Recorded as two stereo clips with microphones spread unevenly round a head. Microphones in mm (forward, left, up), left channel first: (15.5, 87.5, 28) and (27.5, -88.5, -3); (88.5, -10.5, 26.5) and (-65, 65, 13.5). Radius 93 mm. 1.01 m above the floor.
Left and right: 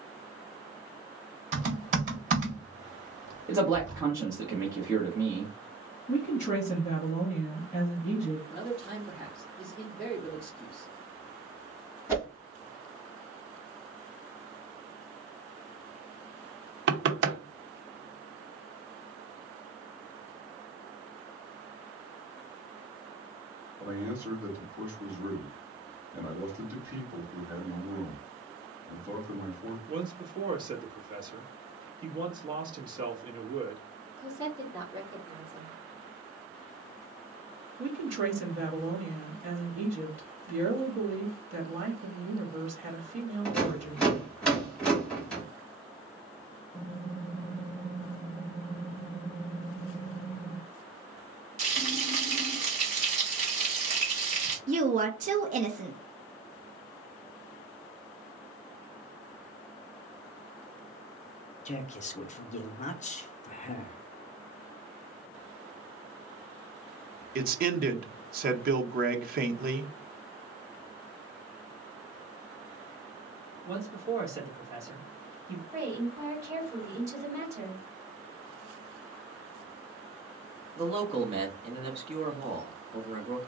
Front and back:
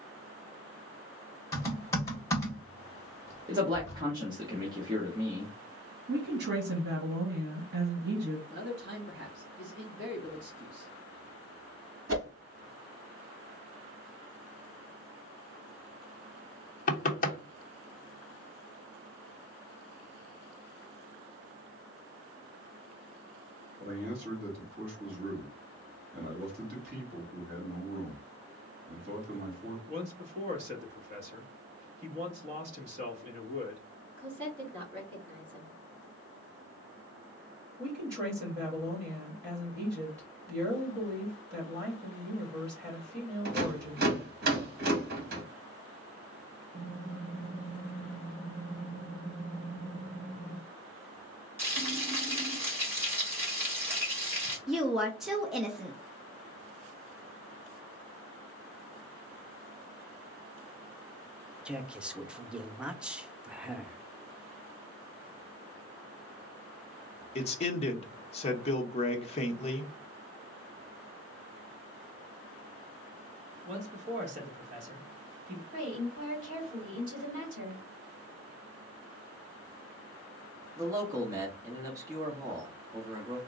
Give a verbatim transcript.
It's a black conscience that can make you feared of me. We can trace in Babylonia, as in Egypt. Another time, perhaps, is a very good excuse. I answered that the push was rude, and I left it to people who had no room. I thought that my fork... Once before, said the professor, he once lost himself in a wood. Cosette did not recognize him. We can trace in Babylonia, as in Egypt, the early belief that life in the universe had a female origin. You are too innocent. Turkis would forgive much for her. It's ended, said Bill Gregg faintly. Once before, said the professor. You pray inquire carefully into the matter. The local met in an obscure hall over a broken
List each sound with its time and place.
1.5 s typing on a keyboard: 100° right, 1.3 m
3.5 s a man speaking: 150° right, 1.0 m
6.1 s a woman speaking: 170° left, 1.3 m
8.5 s a man speaking: 175° right, 1.6 m
12.1 s a whoosh: 170° right, 2 m
16.9 s knocking: 75° right, 0.8 m
23.8 s a man speaking: 165° right, 2.5 m
29.9 s a man speaking: 150° right, 1.2 m
34.2 s a woman speaking: 150° right, 1.8 m
37.8 s a woman speaking: 135° right, 1.8 m
43.5 s a rattle: 175° right, 1.6 m
46.7 s typing on a keyboard: 170° right, 2 m
51.6 s frying: 130° right, 1.8 m
54.7 s a woman speaking: 120° right, 0.7 m
61.6 s a man speaking: 85° left, 0.7 m
67.3 s a man speaking: 80° right, 0.8 m
73.7 s a man speaking: 155° right, 1.2 m
75.7 s a woman speaking: 160° right, 2.5 m
80.8 s a man speaking: 135° right, 1.2 m